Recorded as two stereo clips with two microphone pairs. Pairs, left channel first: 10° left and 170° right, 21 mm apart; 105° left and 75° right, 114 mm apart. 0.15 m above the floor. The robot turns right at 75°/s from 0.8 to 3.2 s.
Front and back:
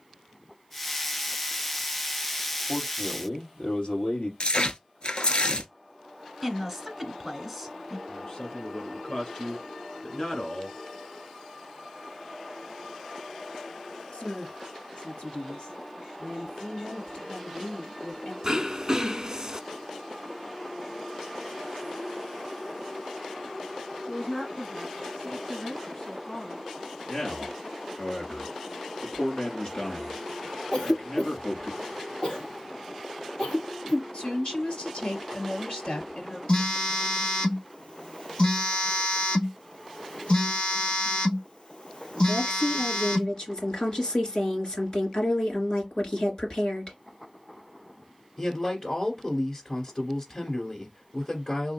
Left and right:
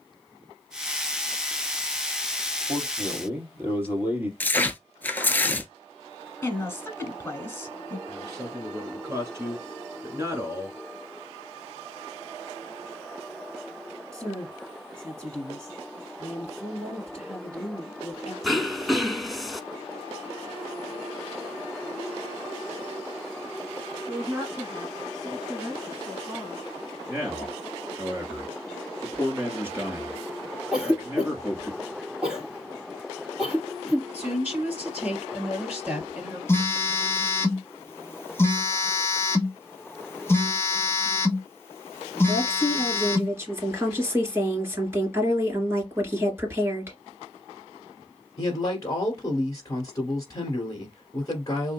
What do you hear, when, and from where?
2.7 s a man speaking: 40° right, 3 m; by 4.3 s 5° right, 3 m
4.4 s tearing paper: 35° left, 0.6 m
6.4 s a woman speaking: 90° left, 1.3 m
8.1 s a man speaking: 20° right, 1.5 m
14.1 s a woman speaking: 10° right, 3 m
18.4 s throat clearing: 165° right, 0.5 m
24.1 s a woman speaking: 40° right, 1.7 m
27.1 s a man speaking: 10° right, 2.5 m
30.7 s a cough: 10° left, 2.5 m
34.1 s a woman speaking: straight ahead, 3 m
36.5 s a phone buzzing: 35° left, 1.2 m
42.3 s a woman speaking: 10° right, 2.5 m
48.4 s a man speaking: 55° left, 1.9 m